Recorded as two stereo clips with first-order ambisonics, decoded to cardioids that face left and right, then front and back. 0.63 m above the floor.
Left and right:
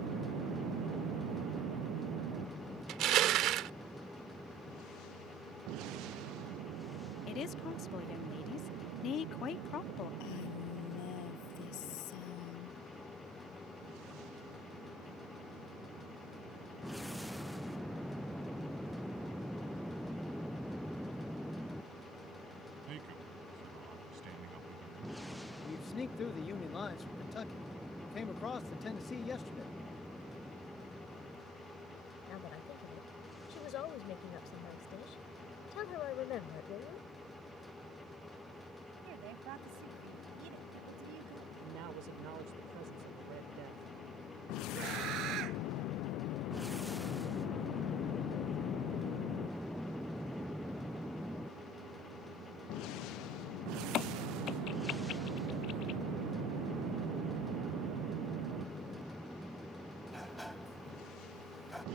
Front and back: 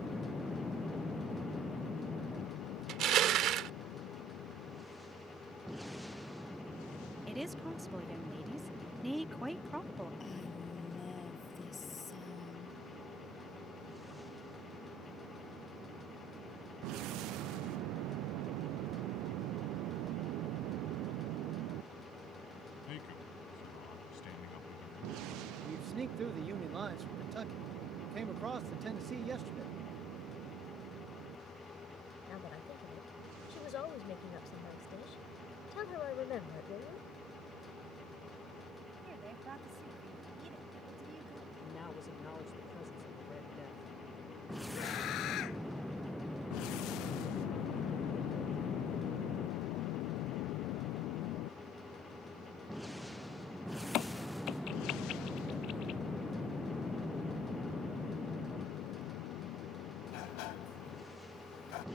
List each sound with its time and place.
2.9 s crushing: 135° right
7.3 s a woman speaking: 95° left
10.2 s a woman speaking: 70° left
22.9 s a man speaking: 40° right
25.6 s a man speaking: 135° left
32.3 s a woman speaking: 50° left
39.0 s a woman speaking: 110° right
41.6 s a man speaking: 75° right
44.7 s a scream: 45° right
53.9 s a crack: 45° left
60.1 s a sliding door: straight ahead